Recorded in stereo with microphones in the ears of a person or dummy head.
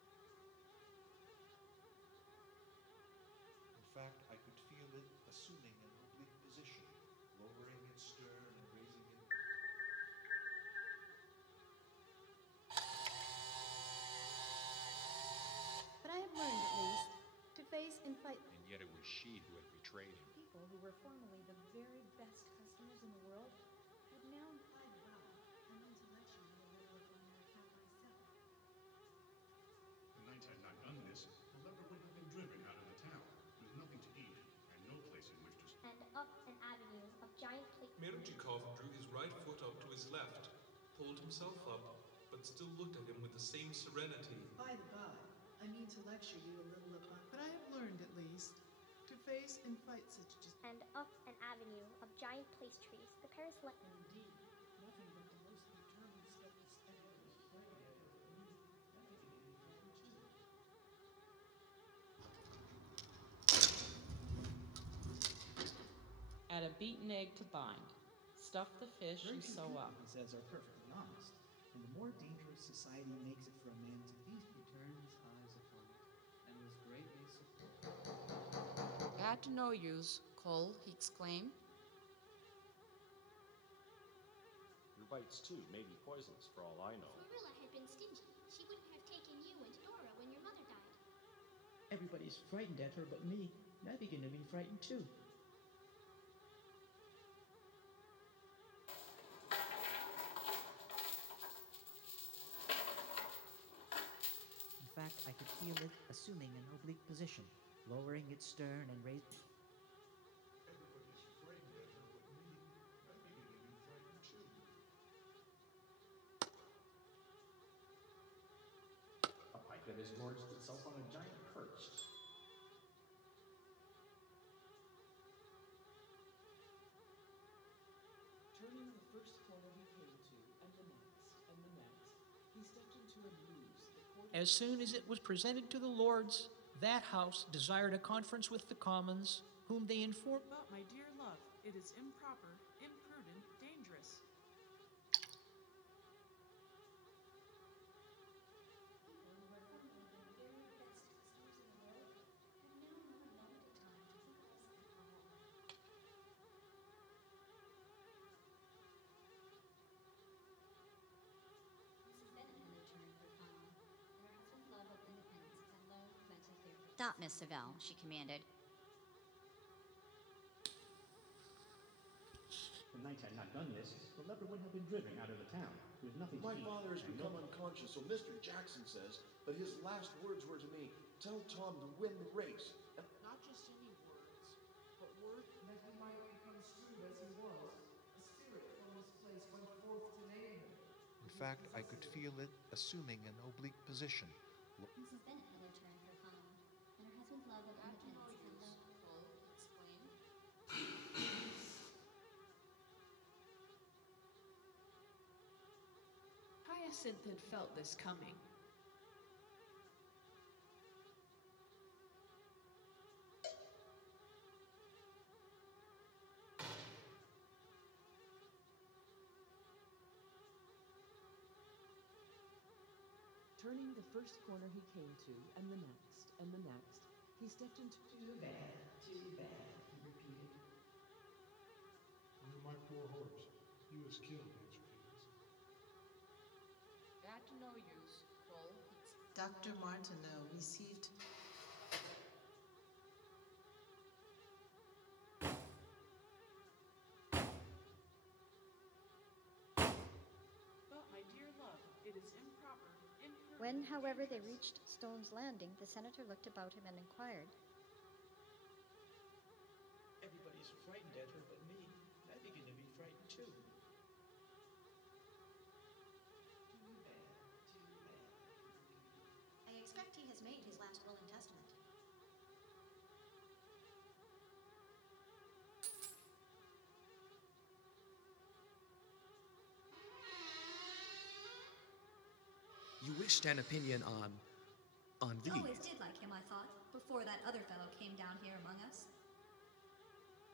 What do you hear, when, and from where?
3.8 s a man speaking: 30° right (ahead or behind), 1.1 m; by 9.2 s 35° right (ahead or behind), 4.5 m
9.3 s an alarm: 50° left (ahead or behind), 3 m
12.7 s a camera shutter: 30° right (ahead or behind), 3 m
16.0 s a woman speaking: 15° right (ahead or behind), 1.3 m
18.5 s a man speaking: 5° left (ahead or behind), 1.3 m
20.3 s a woman speaking: 10° right (ahead or behind), 1.4 m
24.7 s a woman speaking: 80° left, 10 m
30.1 s a man speaking: 90° left, 6 m
35.8 s a woman speaking: 25° left (ahead or behind), 2.5 m
38.0 s a man speaking: 85° right, 3.5 m
44.6 s a woman speaking: 45° right (ahead or behind), 3.5 m
47.3 s a woman speaking: 75° left (ahead or behind), 1.4 m
50.6 s a woman speaking: 10° left (ahead or behind), 0.8 m
53.8 s a man speaking: 30° right (ahead or behind), 2.0 m
56.9 s a man speaking: 35° left (ahead or behind), 9.5 m
62.2 s a crack: 70° right (ahead or behind), 2 m
66.5 s a woman speaking: 25° right (ahead or behind), 1.1 m
69.2 s a man speaking: 70° right (ahead or behind), 2 m
74.5 s a man speaking: 45° left (ahead or behind), 1.9 m
77.6 s hammering: 80° left, 4.5 m
79.2 s a woman speaking: 85° right, 0.6 m
85.0 s a man speaking: 30° left (ahead or behind), 1.0 m
87.0 s a woman speaking: 80° right, 2 m
91.9 s a man speaking: 45° left (ahead or behind), 0.9 m
98.9 s a rattle: 40° left (ahead or behind), 1.5 m
104.8 s a man speaking: 55° right (ahead or behind), 0.5 m
109.3 s a clunk: 10° right (ahead or behind), 0.9 m
110.7 s a man speaking: 10° right (ahead or behind), 5 m
116.4 s chopping: 75° right (ahead or behind), 0.6 m
119.5 s a man speaking: 10° left (ahead or behind), 3.5 m
122.0 s a bell: 90° right, 3.5 m
128.5 s a woman speaking: 35° left (ahead or behind), 2.5 m
134.3 s a man speaking: 70° right (ahead or behind), 0.7 m
140.5 s a woman speaking: 55° left (ahead or behind), 1.0 m
145.1 s a splash: 60° right (ahead or behind), 0.7 m
149.0 s a woman speaking: 50° right (ahead or behind), 9.5 m
155.7 s tapping: 30° right (ahead or behind), 1.3 m
162.0 s a woman speaking: 40° left (ahead or behind), 6 m
167.0 s a woman speaking: 5° right (ahead or behind), 0.5 m
170.7 s writing: 80° right, 0.8 m
172.9 s a man speaking: 20° right (ahead or behind), 2 m
176.4 s a man speaking: 25° right (ahead or behind), 1.7 m
183.2 s a woman speaking: 80° right, 2.5 m
185.6 s a woman speaking: 50° right (ahead or behind), 6 m
191.2 s a man speaking: 20° left (ahead or behind), 0.5 m
195.0 s a woman speaking: 55° right (ahead or behind), 2.5 m
197.8 s a woman speaking: 75° right (ahead or behind), 3 m
200.7 s throat clearing: 30° left (ahead or behind), 5.5 m
206.7 s a woman speaking: 60° left (ahead or behind), 1.7 m
213.4 s a cowbell: 55° left (ahead or behind), 1.9 m
216.6 s a gunshot: 10° right (ahead or behind), 2.5 m
223.6 s a woman speaking: 75° right (ahead or behind), 0.7 m
228.1 s a woman speaking: 45° left (ahead or behind), 5.5 m
232.4 s a man speaking: 45° left (ahead or behind), 5.5 m
237.2 s a woman speaking: 5° right (ahead or behind), 2.5 m
239.3 s a woman speaking: 80° left, 2.5 m
241.2 s a sliding door: 75° left (ahead or behind), 7 m
245.4 s knocking: 15° right (ahead or behind), 0.7 m
250.9 s a woman speaking: 15° left (ahead or behind), 3.5 m
253.6 s a woman speaking: 10° right (ahead or behind), 0.7 m
260.2 s a man speaking: 40° left (ahead or behind), 4.5 m
266.7 s a woman speaking: 35° right (ahead or behind), 9.5 m
269.7 s a woman speaking: 75° right (ahead or behind), 2.5 m
275.8 s a dropped coin: 65° right (ahead or behind), 3.5 m
279.9 s a squeak: 20° right (ahead or behind), 3.5 m
283.0 s a man speaking: 65° left (ahead or behind), 0.5 m
285.4 s a woman speaking: 70° right (ahead or behind), 2.5 m